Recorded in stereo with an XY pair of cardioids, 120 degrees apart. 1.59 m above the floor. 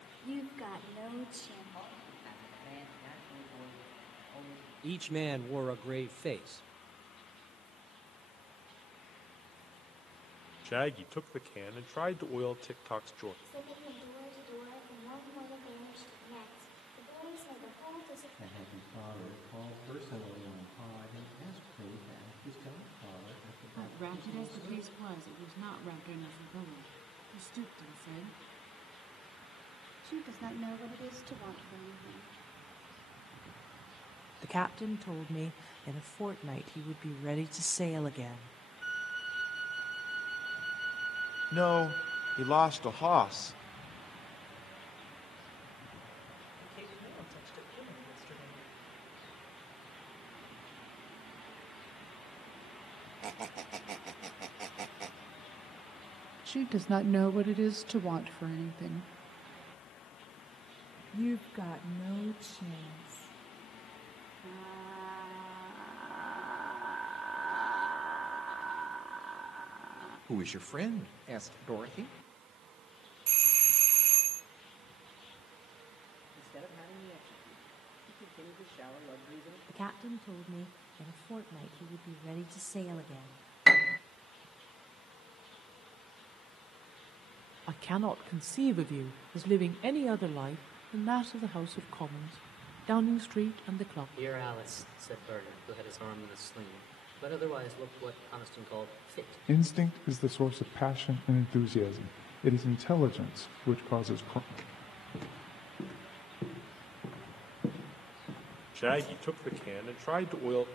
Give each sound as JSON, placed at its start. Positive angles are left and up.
{"t": 0.2, "sound": "a woman speaking", "azimuth_deg": 5, "distance_m": 5.0}
{"t": 1.7, "sound": "a man speaking", "azimuth_deg": 60, "distance_m": 9.0}
{"t": 4.8, "sound": "a man speaking", "azimuth_deg": -20, "distance_m": 0.7}
{"t": 10.7, "sound": "a man speaking", "azimuth_deg": 20, "distance_m": 0.7}
{"t": 13.4, "sound": "a woman speaking", "azimuth_deg": 45, "distance_m": 7.5}
{"t": 18.4, "sound": "a man speaking", "azimuth_deg": 20, "distance_m": 9.0}
{"t": 23.8, "sound": "a woman speaking", "azimuth_deg": -70, "distance_m": 2.5}
{"t": 30.0, "sound": "a woman speaking", "azimuth_deg": -40, "distance_m": 3.5}
{"t": 34.4, "sound": "a woman speaking", "azimuth_deg": 0, "distance_m": 0.8}
{"t": 38.8, "sound": "a flute", "azimuth_deg": 20, "distance_m": 4.0}
{"t": 41.5, "sound": "a man speaking", "azimuth_deg": 35, "distance_m": 0.8}
{"t": 46.6, "sound": "a woman speaking", "azimuth_deg": 50, "distance_m": 6.0}
{"t": 53.2, "sound": "a squeak", "azimuth_deg": -35, "distance_m": 1.8}
{"t": 56.5, "sound": "a woman speaking", "azimuth_deg": -30, "distance_m": 1.2}
{"t": 61.1, "sound": "a woman speaking", "azimuth_deg": 0, "distance_m": 1.9}
{"t": 64.4, "sound": "frying", "azimuth_deg": -15, "distance_m": 2.5}
{"t": 70.3, "sound": "a man speaking", "azimuth_deg": -25, "distance_m": 1.5}
{"t": 73.3, "sound": "a doorbell", "azimuth_deg": -65, "distance_m": 1.5}
{"t": 76.3, "sound": "a man speaking", "azimuth_deg": -10, "distance_m": 3.0}
{"t": 79.7, "sound": "a woman speaking", "azimuth_deg": -10, "distance_m": 1.6}
{"t": 83.7, "sound": "a piano", "azimuth_deg": -5, "distance_m": 0.6}
{"t": 87.7, "sound": "a woman speaking", "azimuth_deg": -50, "distance_m": 0.7}
{"t": 94.2, "sound": "a man speaking", "azimuth_deg": -50, "distance_m": 2.5}
{"t": 99.5, "sound": "a man speaking", "azimuth_deg": 55, "distance_m": 0.8}
{"t": 104.5, "sound": "footsteps", "azimuth_deg": 15, "distance_m": 5.5}
{"t": 108.8, "sound": "a man speaking", "azimuth_deg": -15, "distance_m": 1.7}